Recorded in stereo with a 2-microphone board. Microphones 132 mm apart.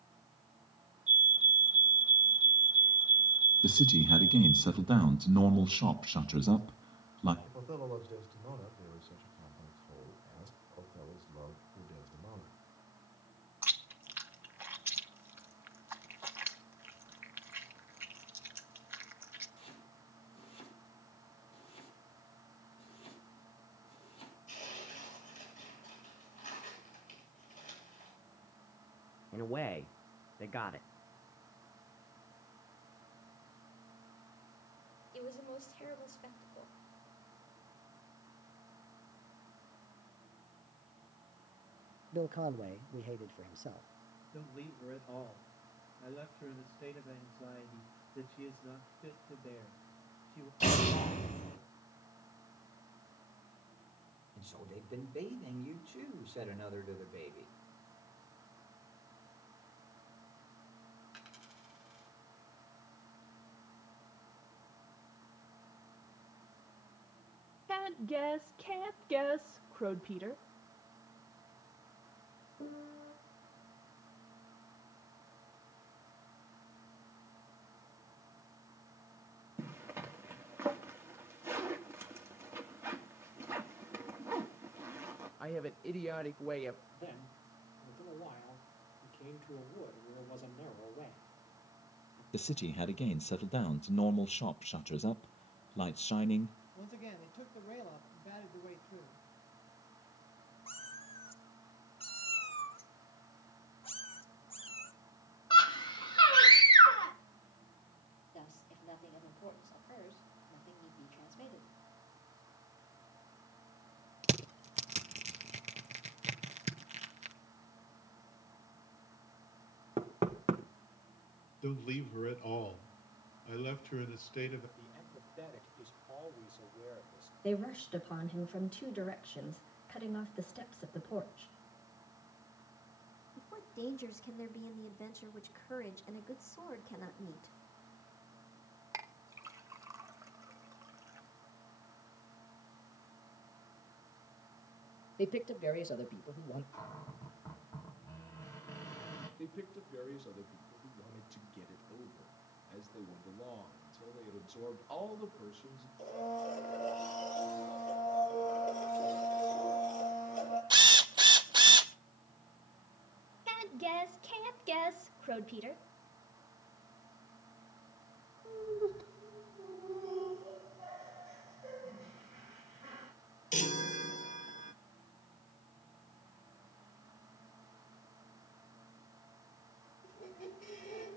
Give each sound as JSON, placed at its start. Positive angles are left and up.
{"t": 1.1, "sound": "a fire alarm", "side_deg": -60, "distance_m": 1.7}
{"t": 3.6, "sound": "a man speaking", "side_deg": -35, "distance_m": 1.8}
{"t": 7.5, "sound": "a man speaking", "side_deg": -45, "distance_m": 1.9}
{"t": 13.6, "sound": "chewing", "side_deg": -15, "distance_m": 0.9}
{"t": 19.6, "sound": "chopping", "side_deg": 45, "distance_m": 6.0}
{"t": 24.5, "sound": "tearing paper", "side_deg": 65, "distance_m": 9.0}
{"t": 29.3, "sound": "a man speaking", "side_deg": 15, "distance_m": 0.6}
{"t": 35.1, "sound": "a woman speaking", "side_deg": 85, "distance_m": 3.0}
{"t": 42.1, "sound": "a man speaking", "side_deg": -70, "distance_m": 0.5}
{"t": 44.3, "sound": "a man speaking", "side_deg": 10, "distance_m": 1.5}
{"t": 50.6, "sound": "an explosion", "side_deg": 65, "distance_m": 2.5}
{"t": 54.4, "sound": "a man speaking", "side_deg": -50, "distance_m": 2.5}
{"t": 61.1, "sound": "a dropped coin", "side_deg": -5, "distance_m": 4.0}
{"t": 67.7, "sound": "a woman speaking", "side_deg": -10, "distance_m": 0.6}
{"t": 72.6, "sound": "a piano", "side_deg": 45, "distance_m": 2.5}
{"t": 79.6, "sound": "a zipper", "side_deg": -20, "distance_m": 2.0}
{"t": 85.4, "sound": "a woman speaking", "side_deg": 0, "distance_m": 0.7}
{"t": 86.9, "sound": "a man speaking", "side_deg": 70, "distance_m": 3.5}
{"t": 92.3, "sound": "a man speaking", "side_deg": 50, "distance_m": 0.7}
{"t": 96.8, "sound": "a man speaking", "side_deg": 65, "distance_m": 2.0}
{"t": 100.7, "sound": "a cat meowing", "side_deg": 45, "distance_m": 1.0}
{"t": 105.5, "sound": "a scream", "side_deg": 35, "distance_m": 2.0}
{"t": 108.3, "sound": "a woman speaking", "side_deg": 75, "distance_m": 4.0}
{"t": 114.2, "sound": "crushing", "side_deg": -55, "distance_m": 0.9}
{"t": 120.0, "sound": "knocking", "side_deg": -55, "distance_m": 0.9}
{"t": 121.6, "sound": "a man speaking", "side_deg": 80, "distance_m": 2.0}
{"t": 124.8, "sound": "a man speaking", "side_deg": -10, "distance_m": 3.0}
{"t": 127.4, "sound": "a woman speaking", "side_deg": 10, "distance_m": 3.5}
{"t": 133.4, "sound": "a woman speaking", "side_deg": 20, "distance_m": 1.8}
{"t": 138.9, "sound": "a clink", "side_deg": -25, "distance_m": 0.8}
{"t": 145.2, "sound": "a man speaking", "side_deg": 70, "distance_m": 1.1}
{"t": 146.7, "sound": "a cupboard door", "side_deg": 20, "distance_m": 3.5}
{"t": 149.4, "sound": "a man speaking", "side_deg": -5, "distance_m": 2.5}
{"t": 156.0, "sound": "a blender", "side_deg": 70, "distance_m": 8.0}
{"t": 160.7, "sound": "a drill", "side_deg": -35, "distance_m": 0.8}
{"t": 163.5, "sound": "a woman speaking", "side_deg": -60, "distance_m": 1.3}
{"t": 168.4, "sound": "laughter", "side_deg": -40, "distance_m": 1.6}
{"t": 173.5, "sound": "a chime", "side_deg": 65, "distance_m": 0.6}
{"t": 180.0, "sound": "a squeak", "side_deg": 85, "distance_m": 3.0}